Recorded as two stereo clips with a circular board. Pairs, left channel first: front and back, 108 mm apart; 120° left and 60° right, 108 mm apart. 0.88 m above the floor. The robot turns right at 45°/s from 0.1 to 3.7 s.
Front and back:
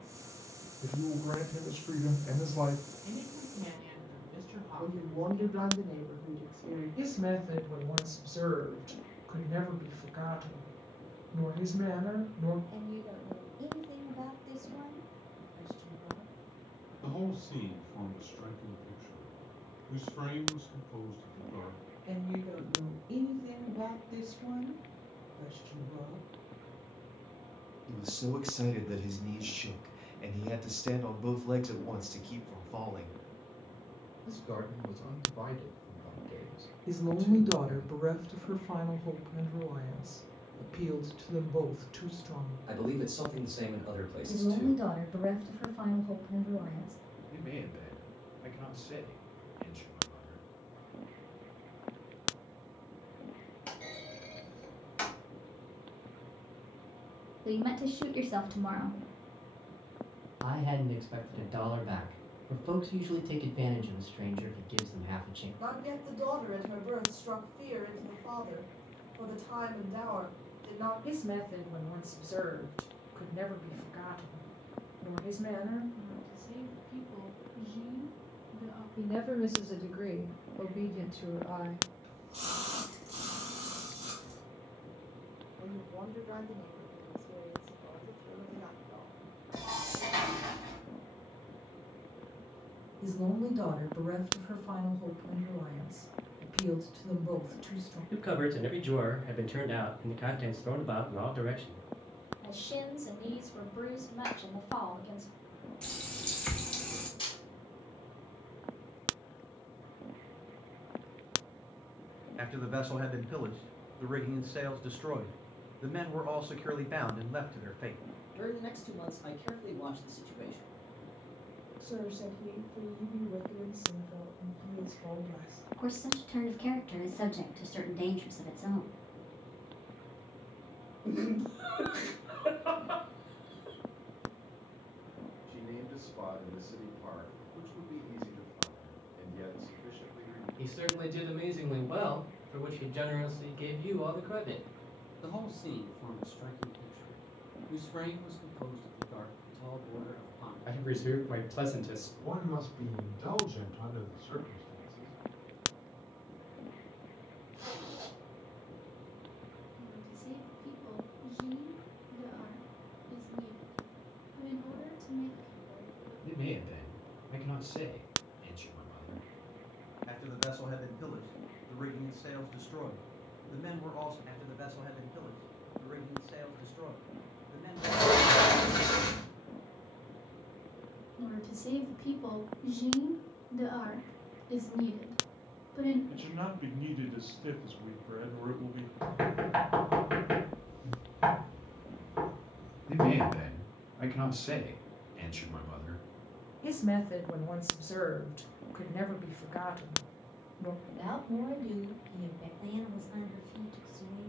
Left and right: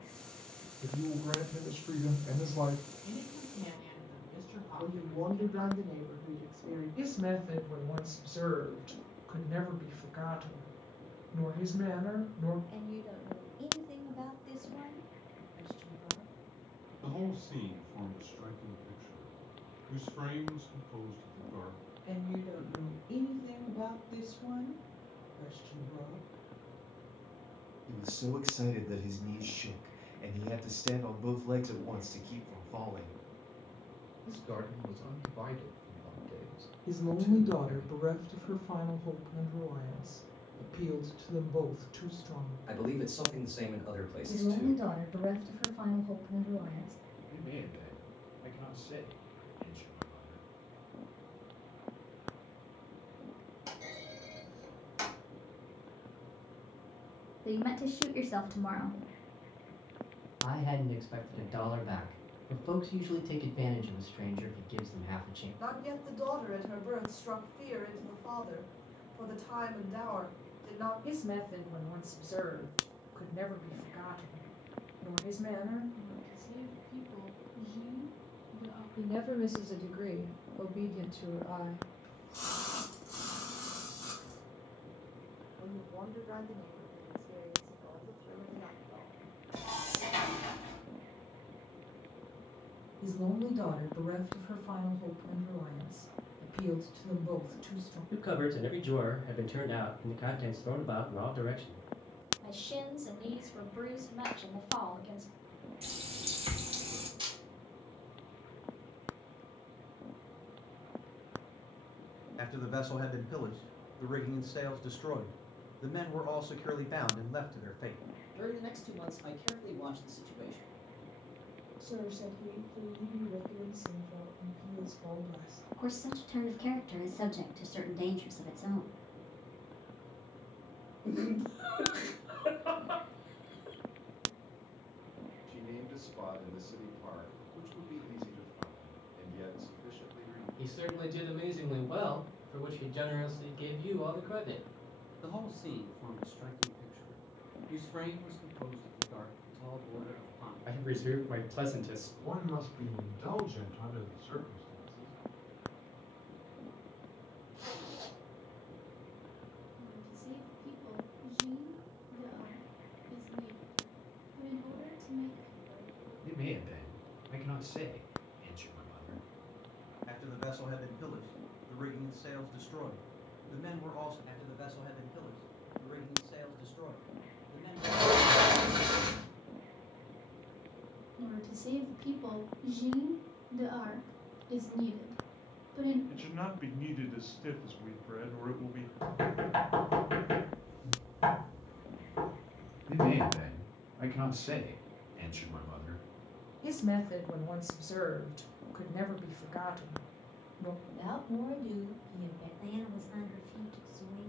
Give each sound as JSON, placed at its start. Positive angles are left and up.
{"t": 0.8, "sound": "a man speaking", "azimuth_deg": 5, "distance_m": 1.0}
{"t": 3.0, "sound": "a woman speaking", "azimuth_deg": 120, "distance_m": 0.5}
{"t": 4.8, "sound": "a woman speaking", "azimuth_deg": 160, "distance_m": 1.0}
{"t": 7.0, "sound": "a woman speaking", "azimuth_deg": -140, "distance_m": 1.1}
{"t": 12.7, "sound": "a woman speaking", "azimuth_deg": -145, "distance_m": 0.6}
{"t": 17.0, "sound": "a man speaking", "azimuth_deg": -10, "distance_m": 0.9}
{"t": 22.0, "sound": "a woman speaking", "azimuth_deg": 145, "distance_m": 0.6}
{"t": 27.9, "sound": "a man speaking", "azimuth_deg": -95, "distance_m": 0.6}
{"t": 34.2, "sound": "a man speaking", "azimuth_deg": 55, "distance_m": 1.4}
{"t": 36.9, "sound": "a woman speaking", "azimuth_deg": 90, "distance_m": 0.7}
{"t": 42.7, "sound": "a man speaking", "azimuth_deg": -160, "distance_m": 1.2}
{"t": 44.3, "sound": "a woman speaking", "azimuth_deg": -100, "distance_m": 1.0}
{"t": 47.3, "sound": "a man speaking", "azimuth_deg": 90, "distance_m": 1.0}
{"t": 53.7, "sound": "a clunk", "azimuth_deg": -65, "distance_m": 0.7}
{"t": 57.5, "sound": "a woman speaking", "azimuth_deg": 175, "distance_m": 0.7}
{"t": 60.4, "sound": "a man speaking", "azimuth_deg": 155, "distance_m": 0.8}
{"t": 65.6, "sound": "a woman speaking", "azimuth_deg": -155, "distance_m": 1.1}
{"t": 71.0, "sound": "a woman speaking", "azimuth_deg": 60, "distance_m": 0.8}
{"t": 76.0, "sound": "a woman speaking", "azimuth_deg": 115, "distance_m": 0.9}
{"t": 79.0, "sound": "a woman speaking", "azimuth_deg": 85, "distance_m": 0.9}
{"t": 82.0, "sound": "a splash", "azimuth_deg": -175, "distance_m": 0.9}
{"t": 85.6, "sound": "a woman speaking", "azimuth_deg": 155, "distance_m": 0.8}
{"t": 89.5, "sound": "dishes clattering", "azimuth_deg": 125, "distance_m": 0.9}
{"t": 93.0, "sound": "a woman speaking", "azimuth_deg": 90, "distance_m": 1.5}
{"t": 98.1, "sound": "a man speaking", "azimuth_deg": 80, "distance_m": 0.7}
{"t": 102.4, "sound": "a woman speaking", "azimuth_deg": 20, "distance_m": 1.0}
{"t": 104.2, "sound": "a clap", "azimuth_deg": 60, "distance_m": 1.1}
{"t": 105.8, "sound": "a running tap", "azimuth_deg": -80, "distance_m": 0.6}
{"t": 107.2, "sound": "a camera shutter", "azimuth_deg": -30, "distance_m": 0.8}
{"t": 112.4, "sound": "a man speaking", "azimuth_deg": 110, "distance_m": 0.5}
{"t": 118.3, "sound": "a man speaking", "azimuth_deg": 65, "distance_m": 1.0}
{"t": 121.8, "sound": "a woman speaking", "azimuth_deg": -105, "distance_m": 0.9}
{"t": 125.8, "sound": "a woman speaking", "azimuth_deg": 70, "distance_m": 1.0}
{"t": 131.0, "sound": "laughter", "azimuth_deg": 80, "distance_m": 1.4}
{"t": 135.5, "sound": "a man speaking", "azimuth_deg": -145, "distance_m": 1.0}
{"t": 140.6, "sound": "a man speaking", "azimuth_deg": 120, "distance_m": 1.0}
{"t": 145.2, "sound": "a man speaking", "azimuth_deg": 45, "distance_m": 0.6}
{"t": 150.7, "sound": "a man speaking", "azimuth_deg": -20, "distance_m": 0.7}
{"t": 152.2, "sound": "a man speaking", "azimuth_deg": 45, "distance_m": 1.5}
{"t": 157.5, "sound": "a zipper", "azimuth_deg": -120, "distance_m": 0.8}
{"t": 159.8, "sound": "a woman speaking", "azimuth_deg": -50, "distance_m": 0.9}
{"t": 166.2, "sound": "a man speaking", "azimuth_deg": 25, "distance_m": 0.8}
{"t": 170.1, "sound": "a man speaking", "azimuth_deg": 60, "distance_m": 0.7}
{"t": 174.3, "sound": "a man speaking", "azimuth_deg": 120, "distance_m": 0.6}
{"t": 177.8, "sound": "a sliding door", "azimuth_deg": -35, "distance_m": 0.6}
{"t": 181.2, "sound": "a woman speaking", "azimuth_deg": -40, "distance_m": 0.8}
{"t": 186.1, "sound": "a man speaking", "azimuth_deg": -165, "distance_m": 0.6}
{"t": 189.0, "sound": "knocking", "azimuth_deg": 105, "distance_m": 0.9}
{"t": 192.9, "sound": "a man speaking", "azimuth_deg": -80, "distance_m": 0.8}
{"t": 196.6, "sound": "a woman speaking", "azimuth_deg": 65, "distance_m": 0.6}
{"t": 200.8, "sound": "a woman speaking", "azimuth_deg": 105, "distance_m": 1.4}
{"t": 202.6, "sound": "a woman speaking", "azimuth_deg": -140, "distance_m": 1.1}